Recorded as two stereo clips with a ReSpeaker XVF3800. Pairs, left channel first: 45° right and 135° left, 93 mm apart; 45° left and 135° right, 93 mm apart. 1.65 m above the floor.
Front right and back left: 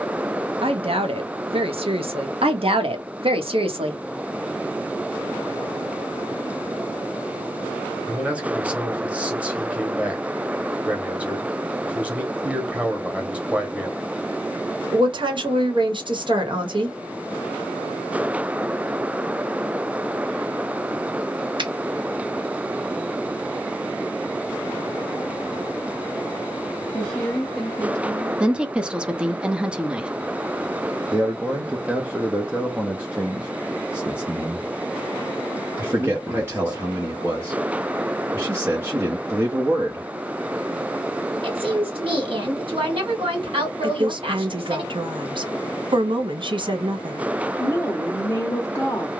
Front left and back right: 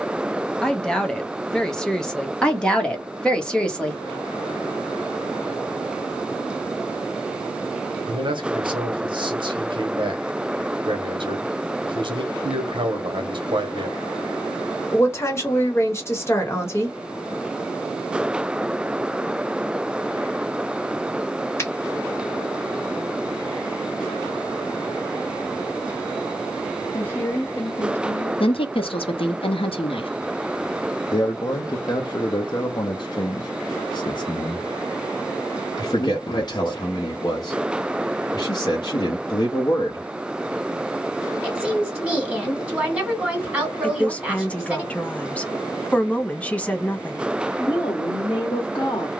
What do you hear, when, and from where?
0.6 s a woman speaking: 130° left, 0.6 m
2.4 s a woman speaking: 125° left, 0.9 m
8.1 s a man speaking: 150° right, 0.9 m
14.9 s a woman speaking: 105° left, 1.0 m
21.6 s a finger snap: 105° left, 1.0 m
26.9 s a woman speaking: 25° left, 0.6 m
28.4 s a woman speaking: 55° left, 0.5 m
31.1 s a man speaking: 60° left, 0.5 m
35.8 s a man speaking: 75° left, 0.6 m
41.4 s a woman speaking: 145° left, 1.5 m
43.8 s a woman speaking: 120° left, 0.5 m
47.6 s a woman speaking: 15° left, 0.6 m